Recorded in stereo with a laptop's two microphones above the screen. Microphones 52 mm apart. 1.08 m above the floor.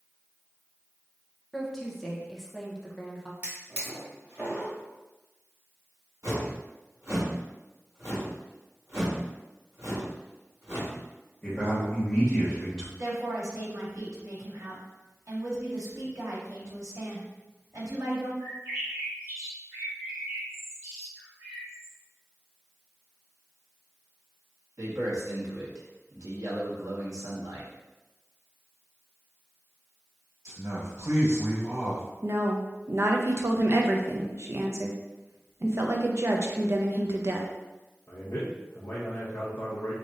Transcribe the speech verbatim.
Shrove Tuesday, exclaimed the Grand Cock. About immediately. Therefore I stayed my feet to make him howl, and with me the sweet guide came to a stand, and to my door. They burst into it, into yellow glowing sunlight. Now, please leave off. No, not if you told him everything, she answered, and felt like a judge condemning him to death. I admit, I might not have got the right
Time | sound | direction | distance
1.5 | a woman speaking | centre (ahead or behind) | 0.7 m
3.4 | a drawer | 30° right (ahead or behind) | 1.2 m
6.2 | a whoosh | 70° right (ahead or behind) | 2.0 m
11.4 | a man speaking | 10° left (ahead or behind) | 1.2 m
13.0 | a woman speaking | 80° right | 1.6 m
18.4 | a bird | 75° right (ahead or behind) | 1.9 m
24.8 | a man speaking | 85° right | 1.3 m
30.4 | a man speaking | 70° right (ahead or behind) | 1.7 m
32.2 | a woman speaking | 50° right (ahead or behind) | 0.5 m
38.1 | a man speaking | 40° left (ahead or behind) | 0.7 m